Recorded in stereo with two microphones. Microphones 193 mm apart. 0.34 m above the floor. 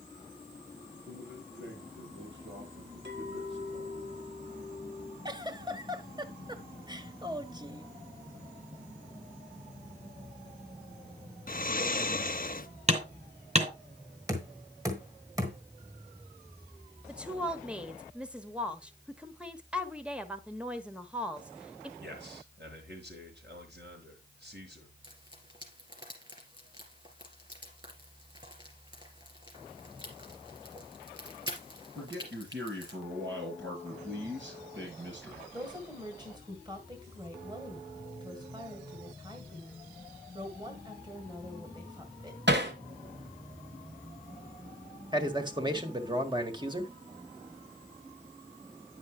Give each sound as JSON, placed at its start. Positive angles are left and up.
{"t": 1.1, "sound": "a man speaking", "side_deg": -70, "distance_m": 7.5}
{"t": 3.0, "sound": "a clink", "side_deg": -70, "distance_m": 1.7}
{"t": 5.2, "sound": "a giggle", "side_deg": -20, "distance_m": 0.9}
{"t": 11.5, "sound": "snoring", "side_deg": 45, "distance_m": 0.6}
{"t": 12.9, "sound": "hammering", "side_deg": -35, "distance_m": 2.5}
{"t": 14.3, "sound": "knocking", "side_deg": -15, "distance_m": 1.8}
{"t": 17.1, "sound": "a woman speaking", "side_deg": -5, "distance_m": 1.0}
{"t": 22.0, "sound": "a man speaking", "side_deg": -60, "distance_m": 4.5}
{"t": 25.0, "sound": "frying", "side_deg": -25, "distance_m": 3.0}
{"t": 31.9, "sound": "a man speaking", "side_deg": -80, "distance_m": 6.0}
{"t": 35.5, "sound": "a woman speaking", "side_deg": -25, "distance_m": 2.0}
{"t": 42.5, "sound": "hammering", "side_deg": -65, "distance_m": 1.7}
{"t": 45.1, "sound": "a man speaking", "side_deg": -25, "distance_m": 1.6}